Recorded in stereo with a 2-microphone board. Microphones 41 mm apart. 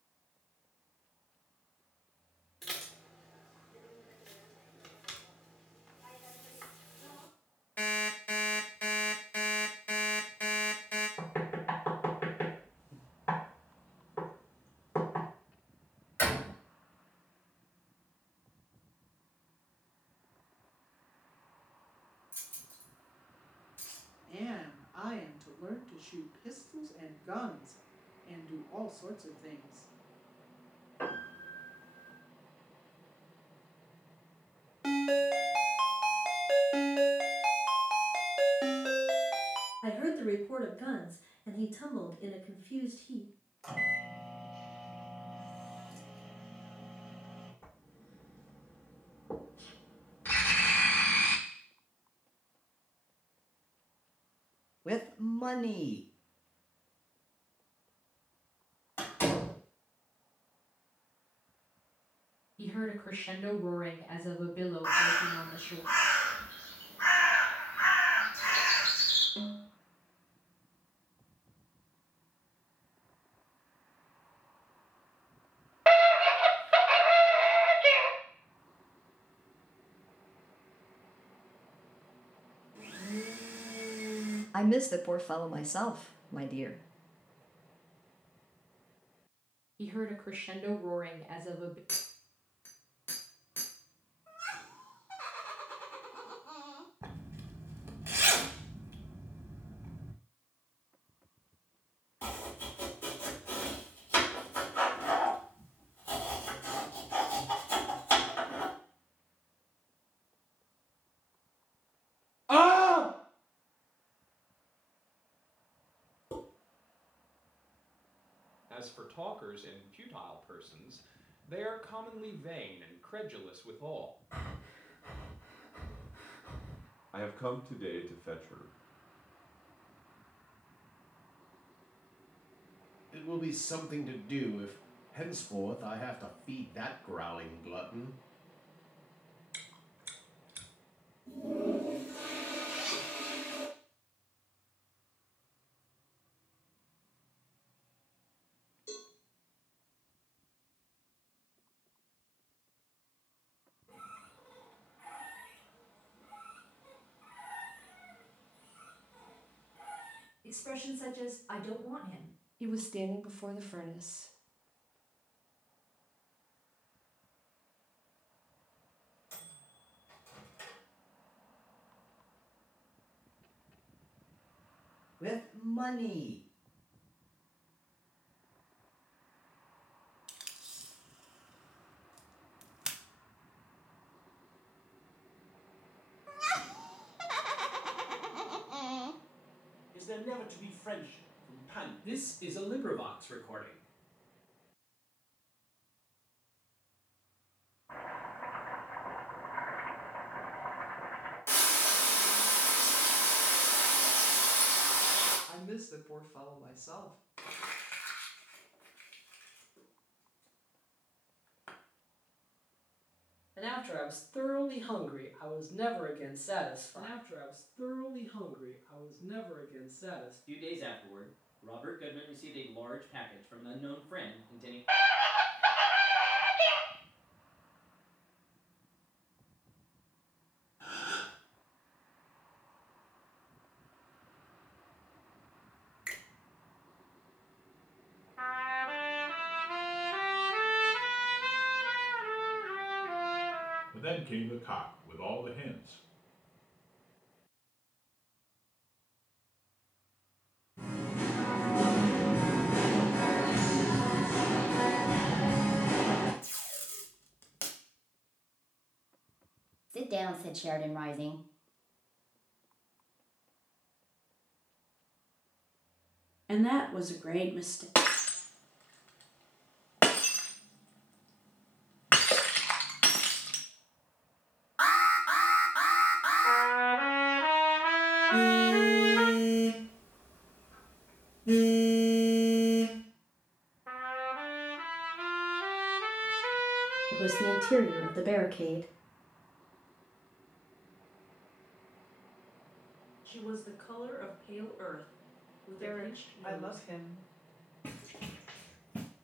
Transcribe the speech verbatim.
And I am to learn to shoot pistols and guns and do all sorts of things. I heard the report of guns, and he tumbled in a confused heap. With money. He heard a crescendo roaring as of a billow breaking on the shore. I miss the poor fellow myself, my dear. He heard a crescendo roaring as of a... As for talkers and futile persons, they are commonly vain and credulous withal. I have come today to fetch her. It will be something to do if henceforth I have to feed that growling glutton. Expressions such as, I don't want him. He was standing before the furnace. With money. Is there never to be friendship from Pan? This is a LibriVox recording. I miss the poor fellow myself. And after I was thoroughly hungry, I was never again satisfied. And after I was thoroughly hungry, I was never again satisfied. A few days afterward, Robert Goodman received a large package from an unknown friend containing... Then came the cock with all the hens. Sit down, said Sheridan, rising. And that was a great mistake. It was the interior of the barricade. She was the color of pale earth, with a pinched nose. I love him.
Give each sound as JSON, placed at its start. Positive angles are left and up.
{"t": 2.6, "sound": "dishes clattering", "side_deg": 10, "distance_m": 1.2}
{"t": 7.8, "sound": "an alarm clock", "side_deg": 45, "distance_m": 1.3}
{"t": 11.2, "sound": "knocking", "side_deg": 70, "distance_m": 0.9}
{"t": 16.2, "sound": "a door slam", "side_deg": 75, "distance_m": 3.0}
{"t": 22.3, "sound": "keys jangling", "side_deg": 65, "distance_m": 2.0}
{"t": 24.3, "sound": "a woman speaking", "side_deg": -10, "distance_m": 0.9}
{"t": 31.0, "sound": "a piano", "side_deg": 75, "distance_m": 2.5}
{"t": 34.8, "sound": "a ringtone", "side_deg": -10, "distance_m": 0.7}
{"t": 39.8, "sound": "a woman speaking", "side_deg": 70, "distance_m": 2.5}
{"t": 43.6, "sound": "a microwave", "side_deg": 5, "distance_m": 1.4}
{"t": 47.6, "sound": "writing", "side_deg": 70, "distance_m": 2.0}
{"t": 54.9, "sound": "a man speaking", "side_deg": 25, "distance_m": 0.5}
{"t": 59.0, "sound": "a door slam", "side_deg": 70, "distance_m": 2.5}
{"t": 62.6, "sound": "a woman speaking", "side_deg": 50, "distance_m": 2.5}
{"t": 64.8, "sound": "a bird", "side_deg": 80, "distance_m": 1.5}
{"t": 69.4, "sound": "a snare drum", "side_deg": -25, "distance_m": 0.6}
{"t": 75.9, "sound": "a scream", "side_deg": -20, "distance_m": 1.2}
{"t": 82.8, "sound": "a blender", "side_deg": -55, "distance_m": 0.6}
{"t": 84.5, "sound": "a woman speaking", "side_deg": 20, "distance_m": 0.5}
{"t": 89.8, "sound": "a woman speaking", "side_deg": -40, "distance_m": 0.6}
{"t": 91.9, "sound": "a clink", "side_deg": 65, "distance_m": 1.3}
{"t": 94.3, "sound": "laughter", "side_deg": 75, "distance_m": 3.0}
{"t": 97.0, "sound": "a zipper", "side_deg": -75, "distance_m": 0.7}
{"t": 102.2, "sound": "chopping", "side_deg": 60, "distance_m": 1.9}
{"t": 112.5, "sound": "a scream", "side_deg": 35, "distance_m": 1.7}
{"t": 116.3, "sound": "dishes clattering", "side_deg": 65, "distance_m": 1.9}
{"t": 118.7, "sound": "a man speaking", "side_deg": -25, "distance_m": 0.9}
{"t": 124.3, "sound": "breathing", "side_deg": 75, "distance_m": 1.8}
{"t": 127.1, "sound": "a man speaking", "side_deg": 30, "distance_m": 1.0}
{"t": 133.1, "sound": "a man speaking", "side_deg": 30, "distance_m": 1.1}
{"t": 139.5, "sound": "chewing", "side_deg": -60, "distance_m": 0.7}
{"t": 141.3, "sound": "a toilet flushing", "side_deg": 70, "distance_m": 2.5}
{"t": 142.7, "sound": "a zipper", "side_deg": -20, "distance_m": 1.4}
{"t": 148.9, "sound": "a cowbell", "side_deg": 75, "distance_m": 2.5}
{"t": 153.9, "sound": "a squeak", "side_deg": 45, "distance_m": 1.3}
{"t": 160.4, "sound": "a woman speaking", "side_deg": 75, "distance_m": 3.0}
{"t": 162.6, "sound": "a woman speaking", "side_deg": -20, "distance_m": 0.7}
{"t": 169.3, "sound": "a microwave", "side_deg": 70, "distance_m": 1.6}
{"t": 175.2, "sound": "a man speaking", "side_deg": 60, "distance_m": 2.5}
{"t": 180.3, "sound": "tape being pulled", "side_deg": -15, "distance_m": 0.5}
{"t": 186.3, "sound": "laughter", "side_deg": -15, "distance_m": 0.6}
{"t": 189.9, "sound": "a man speaking", "side_deg": 60, "distance_m": 1.8}
{"t": 192.0, "sound": "a man speaking", "side_deg": 60, "distance_m": 1.7}
{"t": 197.9, "sound": "chopping", "side_deg": 75, "distance_m": 3.0}
{"t": 201.5, "sound": "frying", "side_deg": 85, "distance_m": 1.4}
{"t": 205.5, "sound": "a woman speaking", "side_deg": 60, "distance_m": 1.8}
{"t": 207.4, "sound": "crumpling", "side_deg": 60, "distance_m": 1.2}
{"t": 213.6, "sound": "a man speaking", "side_deg": 35, "distance_m": 1.2}
{"t": 216.9, "sound": "a man speaking", "side_deg": 75, "distance_m": 2.5}
{"t": 220.5, "sound": "a man speaking", "side_deg": 20, "distance_m": 1.1}
{"t": 224.9, "sound": "a scream", "side_deg": 60, "distance_m": 3.0}
{"t": 230.8, "sound": "a gasp", "side_deg": 80, "distance_m": 1.5}
{"t": 236.1, "sound": "a finger snap", "side_deg": -25, "distance_m": 1.2}
{"t": 238.4, "sound": "a trumpet", "side_deg": -10, "distance_m": 1.2}
{"t": 243.9, "sound": "a man speaking", "side_deg": 60, "distance_m": 1.6}
{"t": 250.8, "sound": "singing", "side_deg": 75, "distance_m": 1.5}
{"t": 256.4, "sound": "tape being pulled", "side_deg": 65, "distance_m": 0.7}
{"t": 259.9, "sound": "a woman speaking", "side_deg": -15, "distance_m": 0.9}
{"t": 266.5, "sound": "a woman speaking", "side_deg": -10, "distance_m": 0.8}
{"t": 267.9, "sound": "breaking glass", "side_deg": 50, "distance_m": 0.8}
{"t": 274.8, "sound": "an alarm", "side_deg": 40, "distance_m": 0.8}
{"t": 276.4, "sound": "a trumpet", "side_deg": 70, "distance_m": 2.5}
{"t": 278.3, "sound": "a phone buzzing", "side_deg": 65, "distance_m": 2.5}
{"t": 283.9, "sound": "a trumpet", "side_deg": -35, "distance_m": 0.8}
{"t": 287.1, "sound": "a woman speaking", "side_deg": 20, "distance_m": 0.8}
{"t": 293.2, "sound": "a woman speaking", "side_deg": 60, "distance_m": 2.0}
{"t": 295.8, "sound": "a woman speaking", "side_deg": 65, "distance_m": 2.0}
{"t": 297.8, "sound": "running footsteps", "side_deg": 60, "distance_m": 1.9}